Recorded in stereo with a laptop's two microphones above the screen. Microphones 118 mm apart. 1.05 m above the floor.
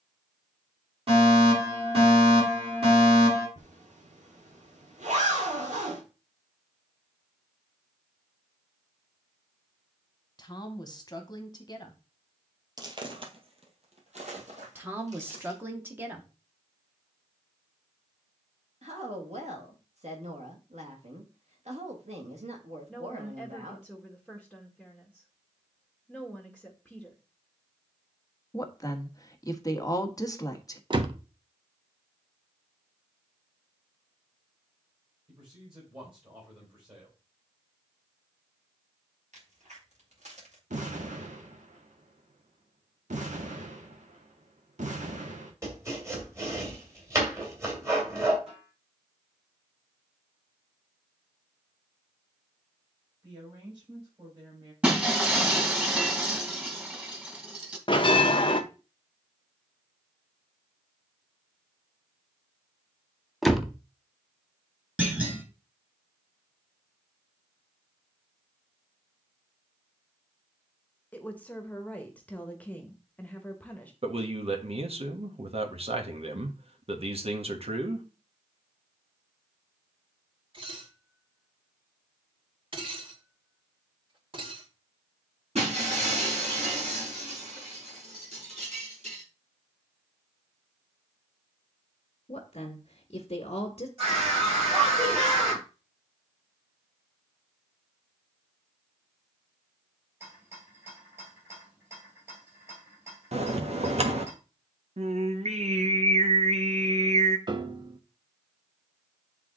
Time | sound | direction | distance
1.1 | a fire alarm | 50° right (ahead or behind) | 4.5 m
3.6 | a zipper | 75° right (ahead or behind) | 1.6 m
10.4 | a woman speaking | 35° left (ahead or behind) | 0.9 m
12.8 | footsteps | 30° right (ahead or behind) | 1.3 m
14.8 | a woman speaking | 15° right (ahead or behind) | 0.9 m
18.8 | a woman speaking | 60° right (ahead or behind) | 1.5 m
22.9 | a woman speaking | centre (ahead or behind) | 1.7 m
28.5 | a woman speaking | 30° left (ahead or behind) | 1.2 m
30.9 | a door slam | 40° right (ahead or behind) | 0.8 m
35.3 | a man speaking | 40° right (ahead or behind) | 3.5 m
39.3 | a crack | 70° right (ahead or behind) | 2 m
40.7 | an explosion | 75° right (ahead or behind) | 1.3 m
45.6 | chopping | 25° right (ahead or behind) | 1.8 m
48.5 | a snare drum | 50° right (ahead or behind) | 5 m
53.2 | a woman speaking | 40° right (ahead or behind) | 4.5 m
54.8 | breaking glass | 10° right (ahead or behind) | 2.5 m
57.9 | a bell | 45° left (ahead or behind) | 0.8 m
63.4 | a door slam | centre (ahead or behind) | 0.5 m
65.0 | a clunk | 10° right (ahead or behind) | 1.4 m
71.1 | a woman speaking | 10° left (ahead or behind) | 0.7 m
74.0 | a man speaking | 50° right (ahead or behind) | 1.3 m
80.5 | dishes clattering | 40° right (ahead or behind) | 2 m
85.5 | breaking glass | 60° right (ahead or behind) | 4.5 m
92.3 | a woman speaking | 55° left (ahead or behind) | 1.6 m
94.0 | a scream | 50° right (ahead or behind) | 3.5 m
100.2 | a rattle | 20° right (ahead or behind) | 3 m
103.3 | a bell | 60° right (ahead or behind) | 1.2 m
105.0 | singing | 60° right (ahead or behind) | 0.9 m
107.5 | a piano | 40° right (ahead or behind) | 0.7 m